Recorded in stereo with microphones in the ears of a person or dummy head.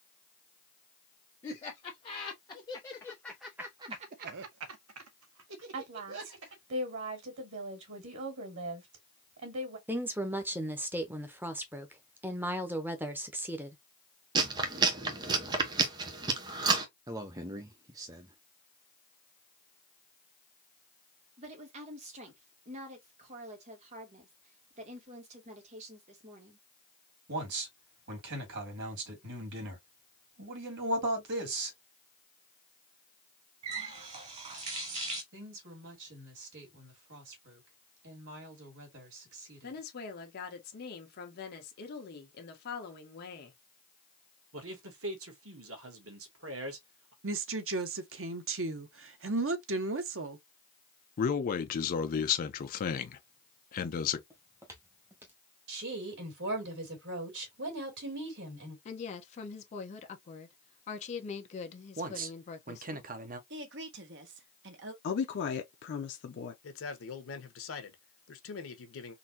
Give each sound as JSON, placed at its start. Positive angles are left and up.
{"t": 1.4, "sound": "laughter", "side_deg": 30, "distance_m": 1.9}
{"t": 5.7, "sound": "a woman speaking", "side_deg": -65, "distance_m": 1.9}
{"t": 9.9, "sound": "a woman speaking", "side_deg": -15, "distance_m": 0.7}
{"t": 14.3, "sound": "chewing", "side_deg": -25, "distance_m": 0.9}
{"t": 17.1, "sound": "a man speaking", "side_deg": -20, "distance_m": 0.6}
{"t": 21.4, "sound": "a woman speaking", "side_deg": -40, "distance_m": 1.6}
{"t": 27.3, "sound": "a man speaking", "side_deg": -65, "distance_m": 2.5}
{"t": 33.6, "sound": "a running tap", "side_deg": -40, "distance_m": 1.2}
{"t": 35.3, "sound": "a woman speaking", "side_deg": -70, "distance_m": 2.5}
{"t": 39.6, "sound": "a woman speaking", "side_deg": 50, "distance_m": 1.3}
{"t": 44.5, "sound": "a man speaking", "side_deg": -70, "distance_m": 1.5}
{"t": 47.2, "sound": "a woman speaking", "side_deg": -70, "distance_m": 0.9}
{"t": 51.2, "sound": "a man speaking", "side_deg": 50, "distance_m": 0.8}
{"t": 54.3, "sound": "footsteps", "side_deg": -15, "distance_m": 1.2}
{"t": 55.7, "sound": "a woman speaking", "side_deg": -70, "distance_m": 2.5}
{"t": 58.9, "sound": "a woman speaking", "side_deg": 35, "distance_m": 0.9}
{"t": 62.0, "sound": "a man speaking", "side_deg": -45, "distance_m": 0.6}
{"t": 63.5, "sound": "a woman speaking", "side_deg": -65, "distance_m": 1.3}
{"t": 65.0, "sound": "a woman speaking", "side_deg": 55, "distance_m": 0.7}
{"t": 66.6, "sound": "a man speaking", "side_deg": 65, "distance_m": 1.1}